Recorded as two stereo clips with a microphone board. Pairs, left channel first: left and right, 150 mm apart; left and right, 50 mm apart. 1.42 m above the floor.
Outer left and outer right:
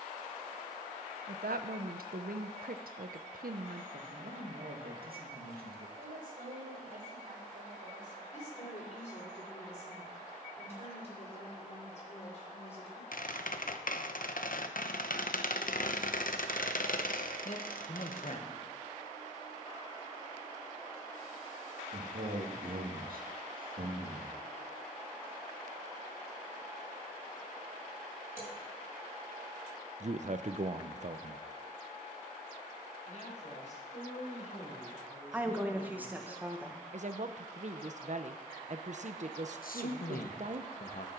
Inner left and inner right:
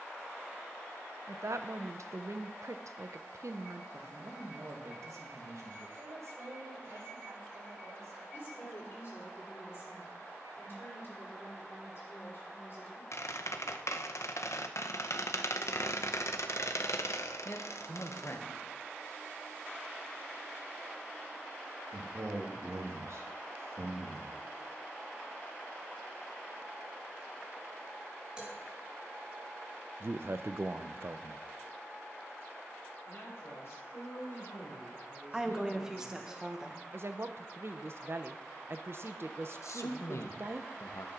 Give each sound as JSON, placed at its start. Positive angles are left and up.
{"t": 1.3, "sound": "a woman speaking", "side_deg": -75, "distance_m": 0.8}
{"t": 3.9, "sound": "a man speaking", "side_deg": -85, "distance_m": 2.0}
{"t": 6.0, "sound": "a woman speaking", "side_deg": -80, "distance_m": 4.5}
{"t": 8.3, "sound": "a woman speaking", "side_deg": 45, "distance_m": 5.5}
{"t": 13.1, "sound": "a squeak", "side_deg": 70, "distance_m": 0.8}
{"t": 17.4, "sound": "a man speaking", "side_deg": 50, "distance_m": 1.4}
{"t": 21.9, "sound": "a man speaking", "side_deg": -70, "distance_m": 2.0}
{"t": 28.4, "sound": "a man speaking", "side_deg": -15, "distance_m": 7.5}
{"t": 30.0, "sound": "a man speaking", "side_deg": -55, "distance_m": 0.6}
{"t": 33.1, "sound": "a man speaking", "side_deg": 50, "distance_m": 6.0}
{"t": 35.3, "sound": "a woman speaking", "side_deg": -10, "distance_m": 1.5}
{"t": 36.9, "sound": "a woman speaking", "side_deg": -50, "distance_m": 0.8}
{"t": 39.6, "sound": "a man speaking", "side_deg": 75, "distance_m": 1.1}